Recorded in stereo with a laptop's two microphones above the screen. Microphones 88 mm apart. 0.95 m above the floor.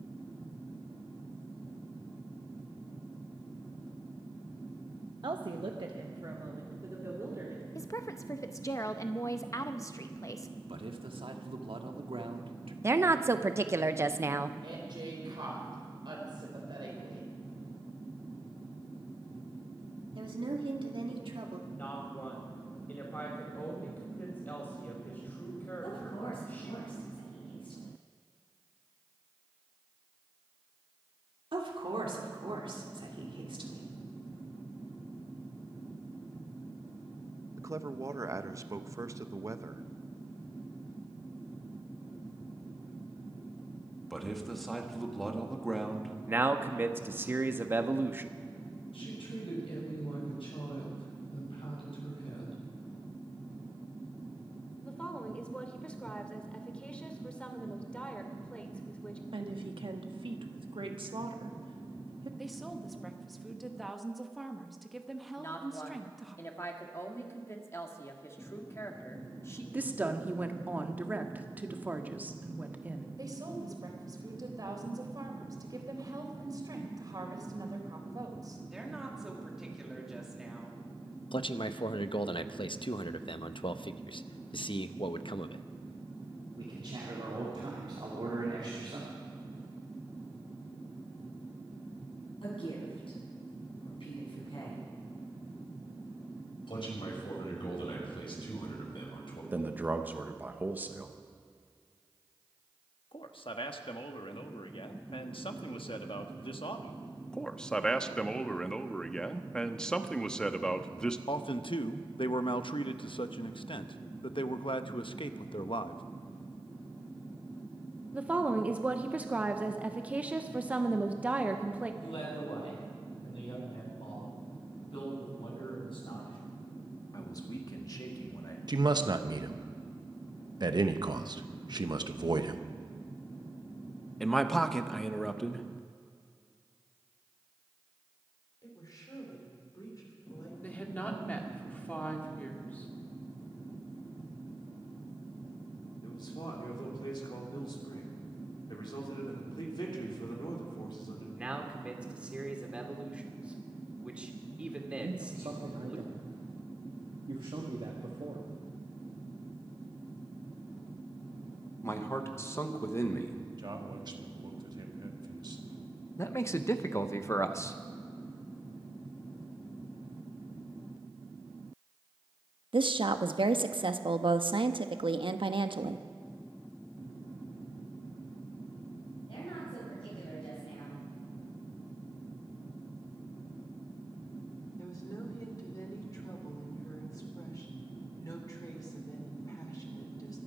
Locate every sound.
5.2 s a woman speaking: 55° right (ahead or behind), 0.8 m; by 7.6 s 35° right (ahead or behind), 3 m
7.8 s a woman speaking: 40° left (ahead or behind), 0.7 m
10.7 s a man speaking: 80° right, 1.5 m
12.8 s a woman speaking: 30° right (ahead or behind), 0.6 m
14.6 s a woman speaking: 60° right (ahead or behind), 4.5 m
20.1 s a woman speaking: 75° right (ahead or behind), 2 m
21.7 s a woman speaking: 30° left (ahead or behind), 4.5 m
25.8 s a woman speaking: 75° left (ahead or behind), 6 m
31.5 s a woman speaking: 75° right (ahead or behind), 3 m
37.6 s a man speaking: 35° right (ahead or behind), 0.8 m
44.1 s a man speaking: centre (ahead or behind), 1.4 m
46.3 s a man speaking: 25° right (ahead or behind), 1.3 m
48.9 s a woman speaking: 85° left, 6.5 m
54.8 s a woman speaking: 15° left (ahead or behind), 2.5 m
59.3 s a woman speaking: 75° right (ahead or behind), 1.4 m
62.4 s a woman speaking: centre (ahead or behind), 1.1 m
65.4 s a woman speaking: 35° left (ahead or behind), 2 m
69.7 s a woman speaking: 20° right (ahead or behind), 1.6 m
73.2 s a woman speaking: 45° right (ahead or behind), 3.5 m
78.7 s a woman speaking: 5° right (ahead or behind), 2 m
81.3 s a man speaking: 70° left (ahead or behind), 0.7 m
86.6 s a man speaking: 70° right (ahead or behind), 2.5 m
92.4 s a woman speaking: 75° left (ahead or behind), 7.5 m
96.7 s a man speaking: 75° left (ahead or behind), 5.5 m
99.5 s a man speaking: 20° right (ahead or behind), 1.0 m
103.1 s a man speaking: 80° left, 1.3 m
107.3 s a man speaking: 10° left (ahead or behind), 1.1 m
111.3 s a man speaking: 70° left (ahead or behind), 0.7 m
118.1 s a woman speaking: 20° right (ahead or behind), 0.7 m
122.0 s a man speaking: 80° left, 8 m
127.1 s a man speaking: 45° left (ahead or behind), 1.9 m
128.7 s a man speaking: 55° right (ahead or behind), 0.8 m
134.2 s a man speaking: 5° left (ahead or behind), 1.1 m
138.6 s a woman speaking: 45° left (ahead or behind), 3.5 m
140.6 s a woman speaking: 15° left (ahead or behind), 1.7 m
146.0 s a man speaking: 60° left (ahead or behind), 3 m
151.4 s a man speaking: 10° right (ahead or behind), 3 m
155.0 s a man speaking: 70° right (ahead or behind), 1.6 m
161.8 s a man speaking: 30° left (ahead or behind), 1.1 m
163.6 s a man speaking: 55° right (ahead or behind), 1.5 m
166.2 s a man speaking: 30° left (ahead or behind), 0.7 m
172.7 s a woman speaking: 70° right (ahead or behind), 0.9 m
179.3 s a woman speaking: 85° left, 4.5 m
184.8 s a woman speaking: 45° left (ahead or behind), 3.5 m